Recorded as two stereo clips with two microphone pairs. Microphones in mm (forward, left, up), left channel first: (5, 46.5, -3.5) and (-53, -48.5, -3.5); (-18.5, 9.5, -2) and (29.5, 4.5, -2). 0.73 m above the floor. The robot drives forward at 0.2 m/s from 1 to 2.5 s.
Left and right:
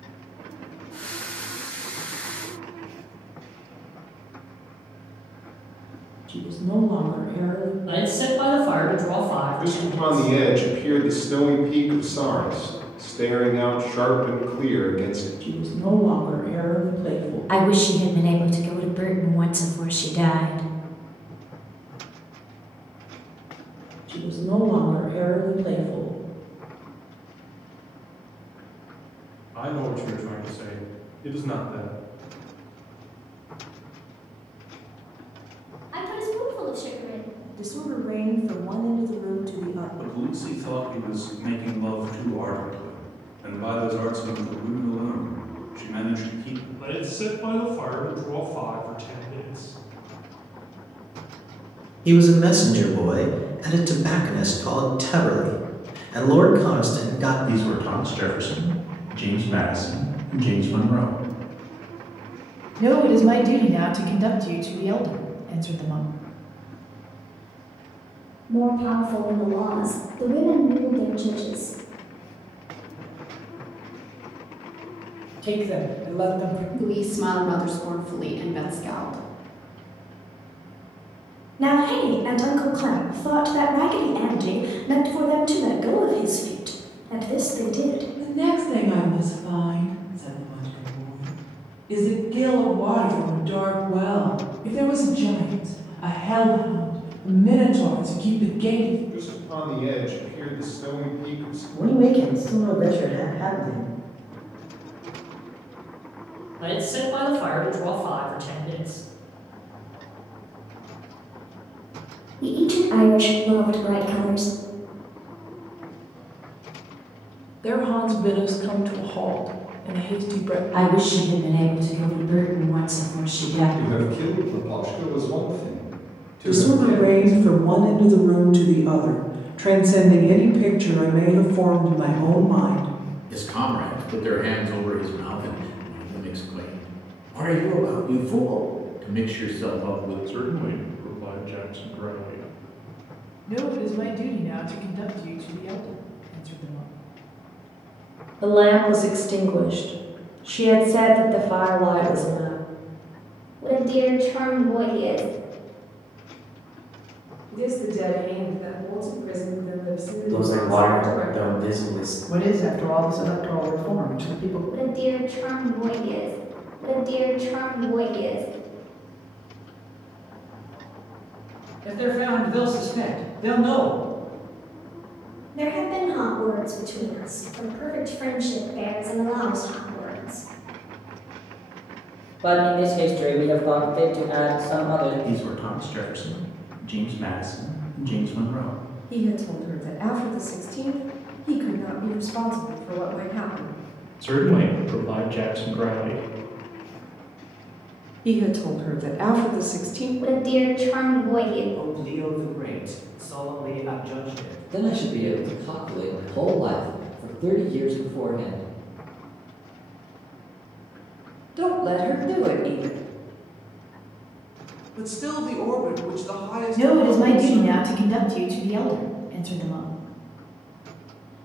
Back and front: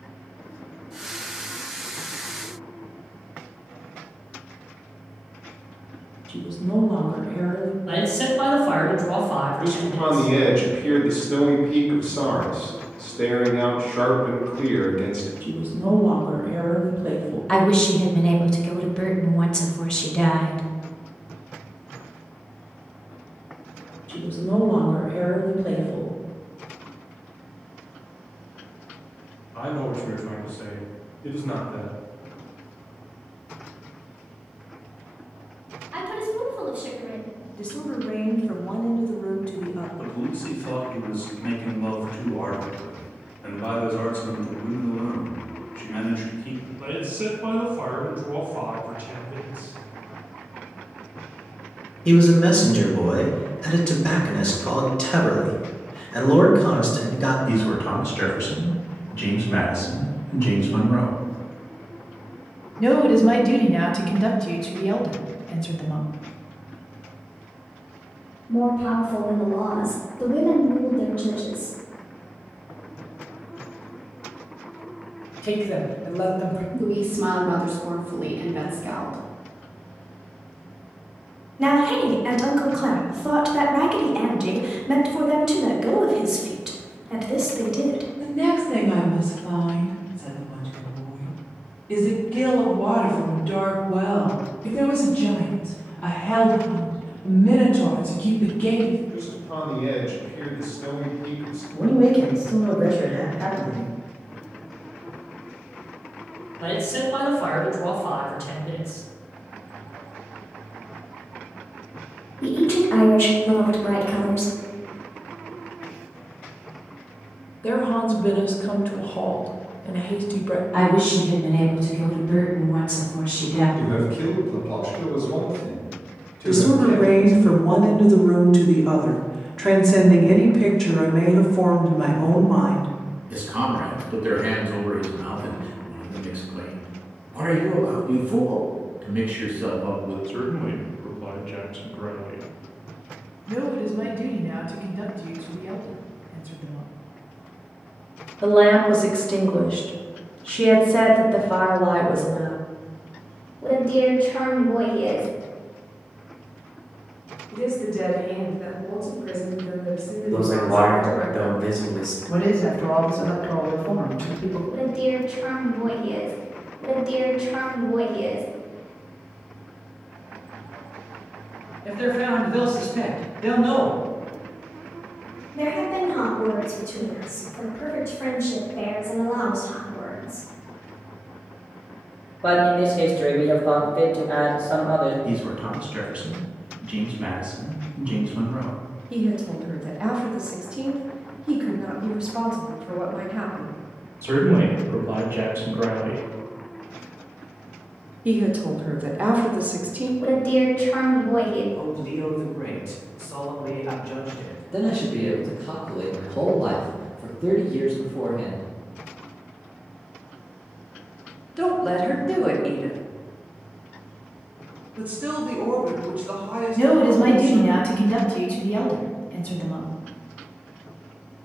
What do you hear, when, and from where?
6.3 s a woman speaking: 105° right, 1.1 m
7.9 s a man speaking: 110° right, 1.2 m
9.6 s a man speaking: 150° left, 1.0 m
15.4 s a woman speaking: 5° right, 1.1 m
17.5 s a woman speaking: 120° left, 0.6 m
24.1 s a woman speaking: 145° right, 1.7 m
29.5 s a man speaking: 140° left, 1.9 m
35.9 s a woman speaking: 65° right, 1.0 m
37.6 s a woman speaking: 140° right, 0.6 m
40.0 s a man speaking: 165° right, 1.1 m
46.8 s a man speaking: straight ahead, 0.9 m
52.0 s a man speaking: 170° right, 0.7 m
57.5 s a man speaking: 170° right, 1.9 m
62.8 s a woman speaking: 120° right, 0.5 m
68.5 s a woman speaking: 150° right, 1.4 m
75.4 s a man speaking: 170° right, 1.1 m
76.7 s a woman speaking: 35° right, 0.9 m
81.6 s a woman speaking: 85° right, 0.9 m
88.2 s a woman speaking: 150° right, 1.4 m
94.6 s a woman speaking: 125° left, 1.0 m
99.1 s a man speaking: 175° right, 1.5 m
101.7 s a man speaking: 60° right, 1.0 m
106.6 s a man speaking: 170° left, 1.3 m
112.4 s a woman speaking: 175° right, 1.2 m
117.6 s a woman speaking: 135° left, 0.6 m
120.7 s a woman speaking: 130° right, 2.0 m
123.8 s a man speaking: 170° right, 1.7 m
126.5 s a woman speaking: 105° right, 0.8 m
133.3 s a man speaking: 50° right, 1.0 m
140.3 s a man speaking: 120° right, 0.6 m
143.5 s a woman speaking: 25° left, 0.6 m
148.4 s a woman speaking: 120° right, 0.9 m
153.6 s a woman speaking: 140° right, 1.8 m
157.5 s a woman speaking: 105° right, 1.9 m
160.3 s a man speaking: 105° right, 1.9 m
162.3 s a man speaking: 135° left, 1.7 m
164.7 s a woman speaking: 70° right, 1.1 m
166.8 s a woman speaking: 80° right, 0.9 m
171.8 s a man speaking: 120° right, 1.4 m
175.5 s a woman speaking: 155° left, 2.0 m
182.4 s a man speaking: 135° right, 1.2 m
185.2 s a man speaking: 20° left, 0.8 m
189.1 s a woman speaking: 30° left, 0.7 m
194.2 s a man speaking: 25° right, 0.8 m
198.2 s a woman speaking: 50° right, 0.5 m
200.2 s a woman speaking: 140° left, 0.9 m
201.7 s a man speaking: 165° left, 1.8 m
204.7 s a man speaking: 100° right, 0.6 m
211.6 s a woman speaking: 105° right, 0.6 m
215.0 s a woman speaking: 35° right, 0.8 m
216.8 s a woman speaking: 130° left, 1.1 m